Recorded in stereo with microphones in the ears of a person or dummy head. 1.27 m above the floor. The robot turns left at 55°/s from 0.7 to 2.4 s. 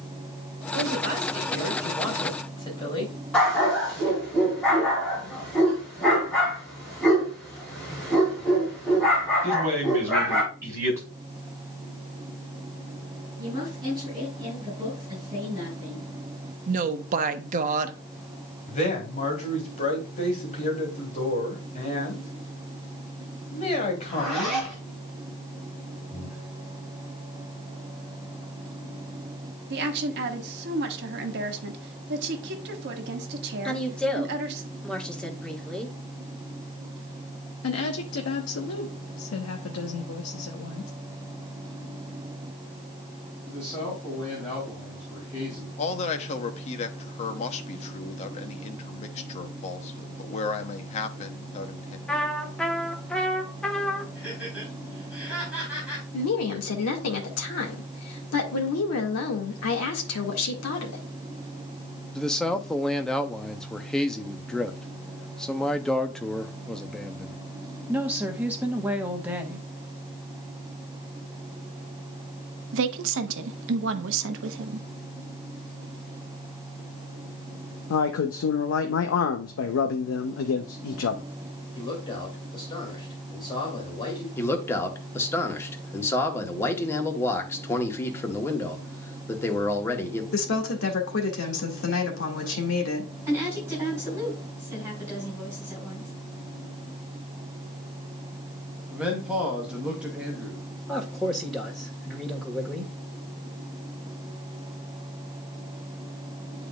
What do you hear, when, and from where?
0.7 s a woman speaking: 115° right, 3.5 m; by 3.2 s 155° left, 3.5 m
3.3 s a dog barking: 5° left (ahead or behind), 3.5 m
9.4 s a man speaking: 15° right (ahead or behind), 5 m
13.4 s a woman speaking: 25° right (ahead or behind), 5.5 m
16.7 s a woman speaking: 45° right (ahead or behind), 0.8 m
18.7 s a man speaking: 40° left (ahead or behind), 2.5 m
24.0 s a zipper: centre (ahead or behind), 3 m
26.1 s breathing: 5° left (ahead or behind), 4.5 m
29.7 s a woman speaking: 60° right (ahead or behind), 1.4 m
33.6 s a woman speaking: 5° left (ahead or behind), 1.5 m
37.6 s a woman speaking: 80° left, 1.0 m
43.5 s a man speaking: 15° left (ahead or behind), 3.5 m
45.8 s a man speaking: 40° left (ahead or behind), 1.0 m
52.1 s a trumpet: 5° left (ahead or behind), 1.0 m
54.1 s laughter: 5° right (ahead or behind), 5 m
56.1 s a woman speaking: 85° left, 1.8 m
62.1 s a man speaking: centre (ahead or behind), 0.6 m
67.9 s a woman speaking: 10° right (ahead or behind), 1.2 m
72.7 s a woman speaking: 70° right (ahead or behind), 0.8 m
77.9 s a man speaking: 70° left (ahead or behind), 0.6 m
81.7 s a man speaking: 25° left (ahead or behind), 3 m
84.4 s a man speaking: 15° left (ahead or behind), 1.3 m
90.3 s a woman speaking: 70° left (ahead or behind), 1.8 m
93.3 s a woman speaking: 10° right (ahead or behind), 5.5 m
98.9 s a man speaking: 5° right (ahead or behind), 1.0 m
100.9 s a man speaking: 5° right (ahead or behind), 1.4 m